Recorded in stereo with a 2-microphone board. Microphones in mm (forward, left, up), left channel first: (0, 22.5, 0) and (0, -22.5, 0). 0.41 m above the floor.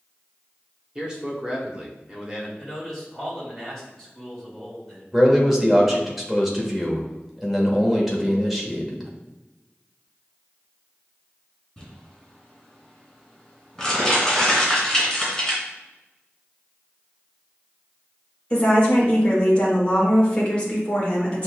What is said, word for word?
Here spoke rapidly, and with anim- To notice all the monastic schools of old that Rarely was the object exposed to view, and then only to the initiated. His eyes ran eagerly down the long row of figures before him until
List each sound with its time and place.
0.9 s a man speaking: 20° right (ahead or behind), 1.0 m
2.6 s a man speaking: centre (ahead or behind), 1.8 m
5.1 s a man speaking: 5° right (ahead or behind), 1.0 m
11.8 s crumpling: 10° left (ahead or behind), 1.9 m
18.5 s a woman speaking: 25° left (ahead or behind), 1.1 m